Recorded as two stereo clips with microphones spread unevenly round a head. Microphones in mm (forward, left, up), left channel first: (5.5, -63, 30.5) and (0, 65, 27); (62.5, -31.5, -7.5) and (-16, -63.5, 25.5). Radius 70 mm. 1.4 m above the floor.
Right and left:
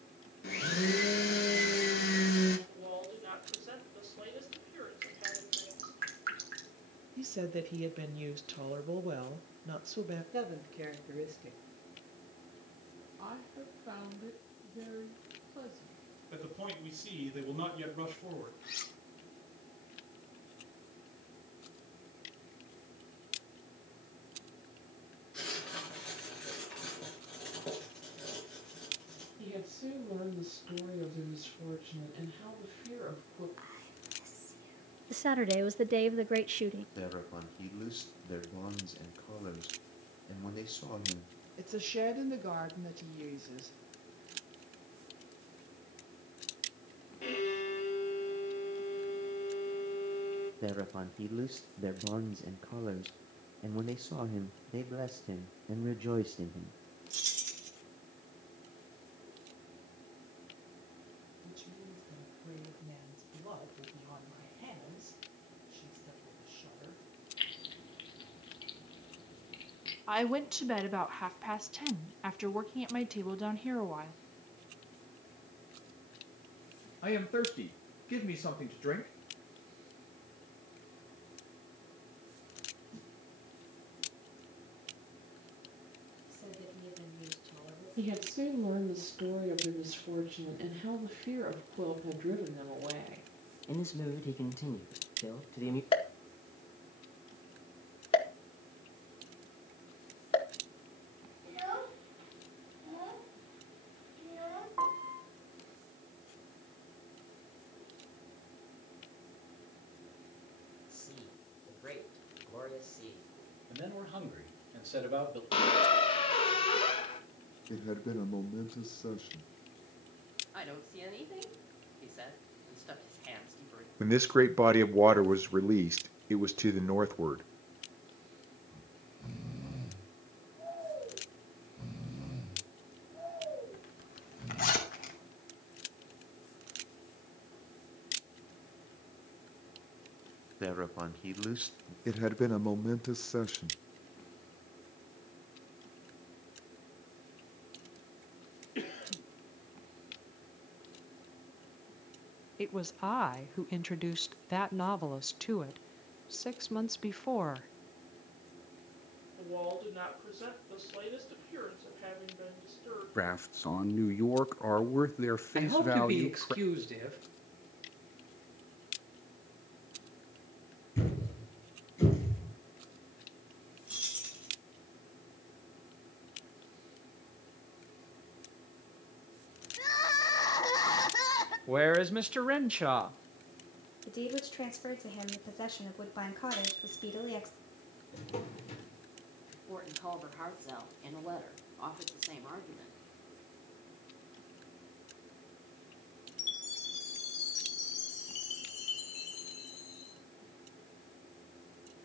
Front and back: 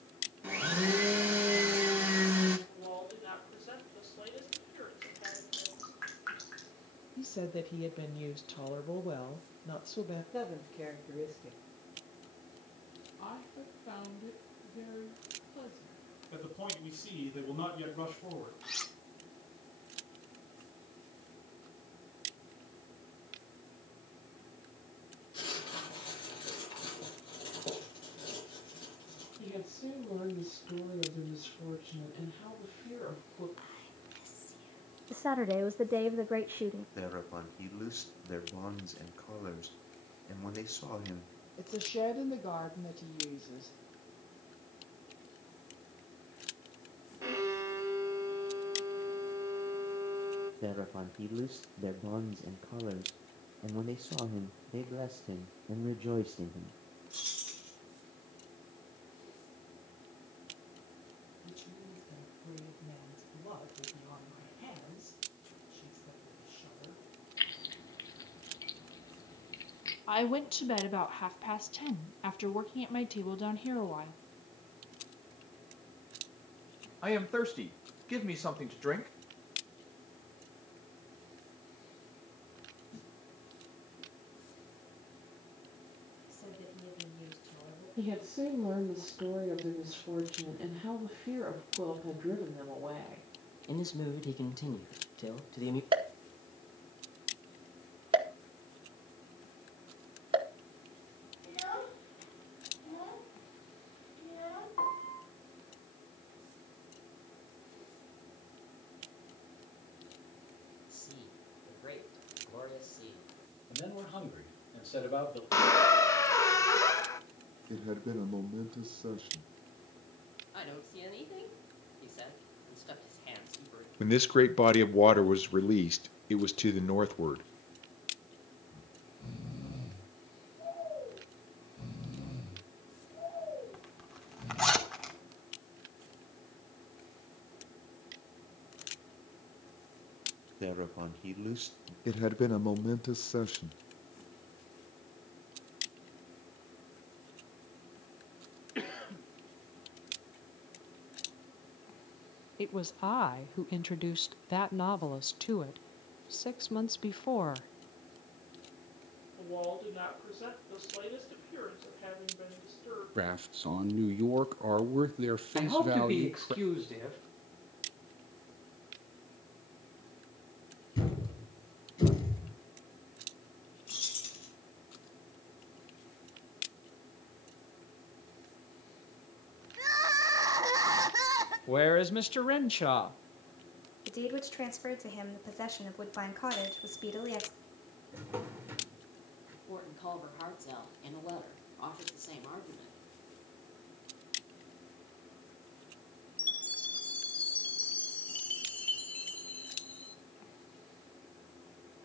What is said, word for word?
Wall did not present the slightest appearance of having been. He said that he had been used tolerable well, not so bad. Seventh characteristic. I have found it very pleasant. At the point we see, they will not yet rush forward. He had soon learned the story of the misfortunate and how the fear of Quick. The Saturday was the day of the great shooting. Thereupon he loosed their bonds and collars, and when they saw him... It's a shed in the garden that he uses. Thereupon he loosed their bonds and collars, and when they saw him, they blessed him and rejoiced in him. Which means that a brave man's blood will be on my hands, she said with a shudder. I went to bed about half past ten, after working at my table down here a while. I am thirsty. Give me something to drink. He had soon learned the story of the misfortunate and how the fear of Quilp had driven them away. In this mood he continued, till to the immediate... Sea, the great, glorious sea. The men were hungry and set about the... It had been a momentous session. I don't see anything, he said, and stuffed his hands deeper. When this great body of water was released, it was to the northward. Thereupon he loosed. It had been a momentous session. It was I who introduced that novelist to it six months before. The wall did not present the slightest appearance of having been disturbed. Drafts on New York are worth their face value. I hope to be excused if... Where is Mister Renshaw? The deed which transferred to him the possession of Woodbine Cottage was speedily ex... Fortin Culver Hartzell, in a letter, offers the same argument.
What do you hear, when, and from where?
0.4 s a blender: 95° right, 2.5 m
2.7 s a woman speaking: 55° left, 7 m
5.0 s dripping: 105° left, 2.5 m
7.2 s a woman speaking: 65° left, 1.9 m
10.3 s a man speaking: 110° left, 3.5 m
13.2 s a woman speaking: 30° left, 2 m
16.3 s a man speaking: 55° left, 7.5 m
18.6 s cutlery clinking: 70° right, 1.4 m
25.3 s writing: straight ahead, 6 m
29.4 s a woman speaking: 45° left, 7 m
33.6 s whispering: 25° left, 4 m
35.1 s a woman speaking: 130° left, 0.7 m
37.0 s a man speaking: 30° right, 3 m
41.6 s a woman speaking: 70° left, 2 m
47.2 s a violin: 125° right, 1.1 m
50.6 s a man speaking: 150° left, 0.8 m
57.1 s keys jangling: 125° left, 3 m
61.4 s a woman speaking: 35° left, 8 m
67.4 s keys jangling: 35° right, 1.0 m
70.1 s a woman speaking: 5° left, 1.3 m
77.0 s a man speaking: 65° right, 2 m
82.9 s a snare drum: 25° left, 7.5 m
86.2 s a woman speaking: 35° left, 9 m
88.0 s a woman speaking: 125° left, 3.5 m
93.7 s a man speaking: 15° right, 2 m
95.9 s a pop: 140° right, 1.0 m
101.5 s a child speaking: 40° left, 7.5 m
104.8 s a piano: 20° left, 4 m
110.9 s a man speaking: 5° right, 5 m
113.7 s a man speaking: 55° left, 6.5 m
115.5 s a squeak: 40° right, 1.1 m
117.7 s a man speaking: 145° right, 1.6 m
120.5 s a woman speaking: 10° left, 4 m
124.0 s a man speaking: 20° left, 0.8 m
128.7 s snoring: 5° left, 6.5 m
133.7 s a zipper: 65° right, 3 m
140.6 s a man speaking: 170° left, 1.0 m
142.1 s a man speaking: straight ahead, 0.8 m
148.8 s a cough: 55° right, 2.5 m
152.6 s a woman speaking: straight ahead, 0.6 m
159.4 s a woman speaking: 45° left, 8 m
163.2 s a man speaking: 160° right, 0.6 m
165.6 s a man speaking: 115° left, 3.5 m
171.0 s a thud: 15° right, 6.5 m
173.9 s keys jangling: 10° left, 5 m
179.8 s crying: 145° right, 0.6 m
181.7 s a man speaking: 10° left, 0.8 m
184.1 s a woman speaking: 25° right, 3 m
186.5 s a microwave: 30° left, 8 m
188.1 s a drawer: 120° right, 1.5 m
189.7 s a woman speaking: 15° left, 3 m
196.4 s a chime: 60° right, 2 m